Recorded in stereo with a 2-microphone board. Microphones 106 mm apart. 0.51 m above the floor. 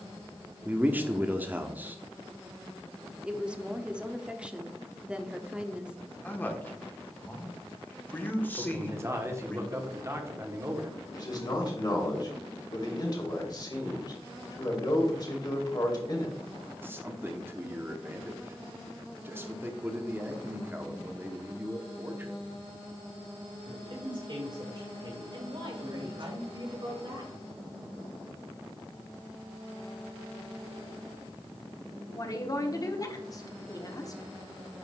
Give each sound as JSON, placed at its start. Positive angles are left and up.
{"t": 0.7, "sound": "a man speaking", "side_deg": -20, "distance_m": 0.6}
{"t": 3.2, "sound": "a woman speaking", "side_deg": -10, "distance_m": 0.7}
{"t": 6.2, "sound": "a man speaking", "side_deg": 15, "distance_m": 1.3}
{"t": 8.6, "sound": "a man speaking", "side_deg": -25, "distance_m": 1.2}
{"t": 11.1, "sound": "a man speaking", "side_deg": 40, "distance_m": 2.0}
{"t": 16.8, "sound": "a man speaking", "side_deg": -20, "distance_m": 1.0}
{"t": 23.6, "sound": "a man speaking", "side_deg": -60, "distance_m": 2.5}
{"t": 25.3, "sound": "a woman speaking", "side_deg": -50, "distance_m": 4.0}
{"t": 32.1, "sound": "a woman speaking", "side_deg": 35, "distance_m": 1.0}